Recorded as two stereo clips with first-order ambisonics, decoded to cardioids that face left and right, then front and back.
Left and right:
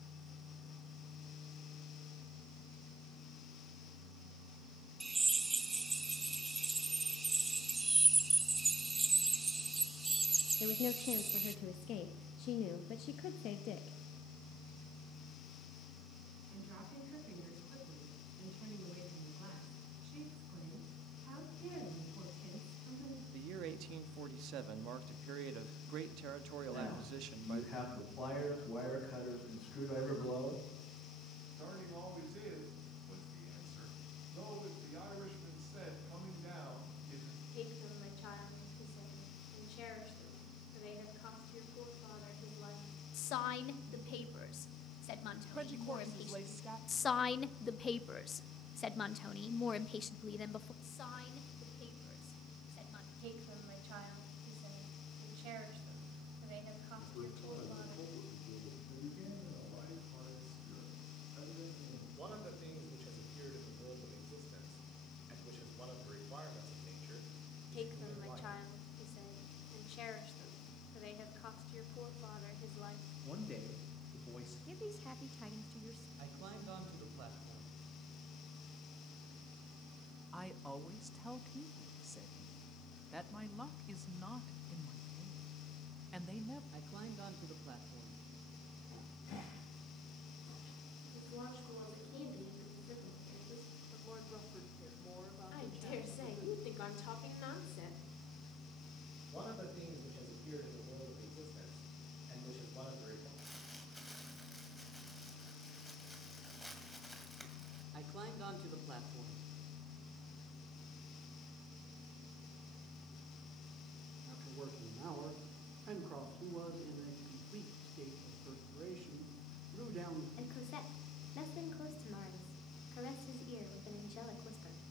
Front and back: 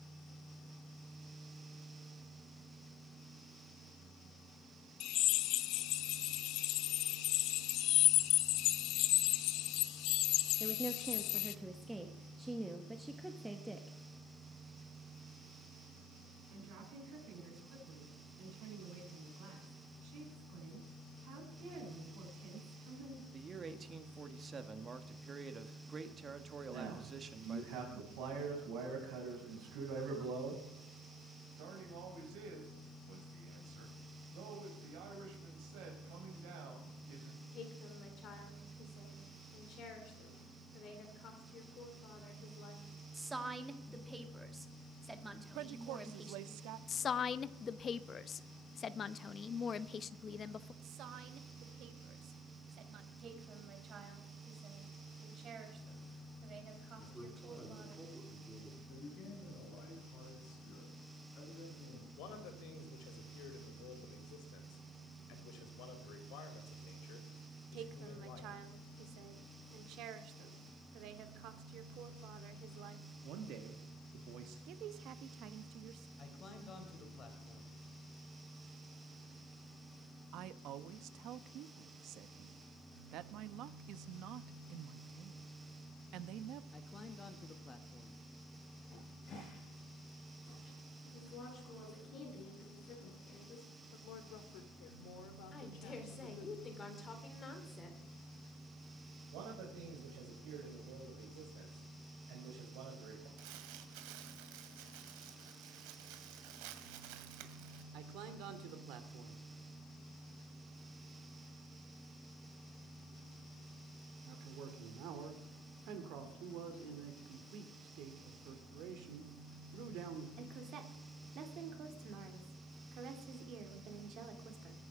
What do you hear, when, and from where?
5.0 s a drill: 10° right, 0.7 m
10.6 s a woman speaking: 95° left, 0.9 m
16.5 s a woman speaking: 145° right, 7.5 m
23.3 s a man speaking: 115° right, 1.2 m
26.7 s a man speaking: 150° left, 6 m
31.6 s a man speaking: 150° right, 5 m
37.5 s a woman speaking: 50° left, 2.5 m
43.1 s a woman speaking: 100° left, 1.4 m
45.5 s a woman speaking: 165° right, 1.0 m
46.9 s a woman speaking: 40° left, 0.5 m
50.8 s a woman speaking: 140° left, 1.7 m
53.2 s a woman speaking: 120° right, 3.5 m
57.0 s a man speaking: 100° left, 2.5 m
58.9 s a man speaking: 50° left, 8.5 m
62.2 s a man speaking: 20° right, 4 m
67.7 s a woman speaking: 140° left, 1.8 m
73.2 s a man speaking: 155° left, 1.4 m
74.7 s a woman speaking: straight behind, 0.9 m
76.2 s a man speaking: 60° right, 3 m
80.3 s a woman speaking: straight behind, 0.8 m
86.7 s a man speaking: 60° right, 1.0 m
88.9 s a cupboard door: 60° left, 10 m
91.0 s a woman speaking: 55° left, 9.5 m
93.9 s a woman speaking: 5° left, 2 m
95.5 s a woman speaking: 70° left, 2.5 m
99.3 s a man speaking: 165° left, 4.5 m
103.4 s crumpling: straight behind, 1.9 m
107.9 s a man speaking: 150° right, 2 m
114.2 s a man speaking: 150° right, 2.5 m
120.4 s a woman speaking: 135° left, 2.5 m